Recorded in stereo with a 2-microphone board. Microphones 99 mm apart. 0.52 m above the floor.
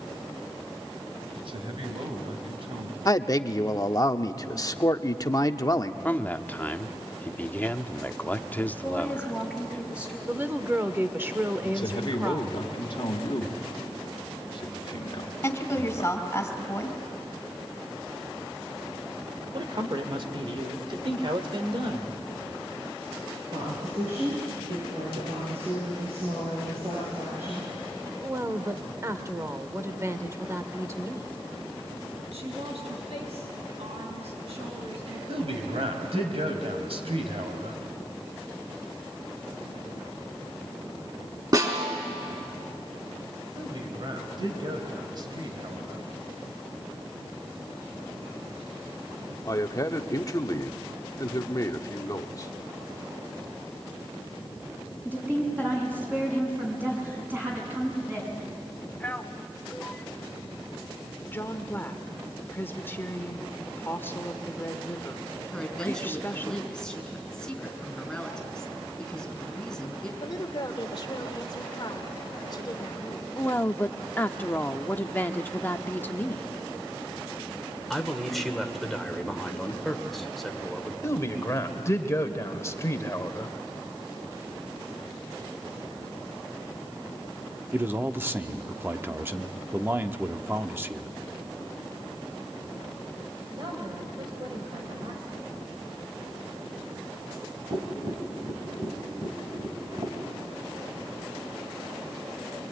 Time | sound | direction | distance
1.3 | a man speaking | 60° right (ahead or behind) | 3 m
3.0 | a man speaking | 40° left (ahead or behind) | 0.8 m
6.0 | a man speaking | 15° left (ahead or behind) | 0.7 m
8.8 | a woman speaking | 10° right (ahead or behind) | 4.5 m
10.3 | a woman speaking | 20° right (ahead or behind) | 1.3 m
11.6 | a man speaking | 50° left (ahead or behind) | 1.6 m
15.4 | a woman speaking | 25° left (ahead or behind) | 2.5 m
19.5 | a man speaking | 55° right (ahead or behind) | 1.9 m
23.5 | a woman speaking | 80° right | 10 m
28.2 | a woman speaking | 30° right (ahead or behind) | 1.4 m
32.3 | a woman speaking | 75° right (ahead or behind) | 6 m
35.3 | a man speaking | 70° right (ahead or behind) | 3.5 m
41.5 | a snare drum | 40° right (ahead or behind) | 4 m
43.5 | a man speaking | 50° right (ahead or behind) | 3 m
49.5 | a man speaking | 35° left (ahead or behind) | 0.9 m
55.0 | a woman speaking | 20° right (ahead or behind) | 6 m
59.0 | a man speaking | 10° left (ahead or behind) | 1.6 m
61.3 | a woman speaking | 20° left (ahead or behind) | 1.7 m
65.5 | a woman speaking | 5° left (ahead or behind) | 4.5 m
70.2 | a woman speaking | 45° left (ahead or behind) | 2 m
73.3 | a woman speaking | 20° left (ahead or behind) | 0.7 m
77.9 | a man speaking | centre (ahead or behind) | 1.9 m
81.0 | a man speaking | 30° left (ahead or behind) | 1.8 m
87.7 | a man speaking | 20° right (ahead or behind) | 0.8 m
93.5 | a woman speaking | 55° right (ahead or behind) | 2.5 m
97.7 | tapping | 55° right (ahead or behind) | 3 m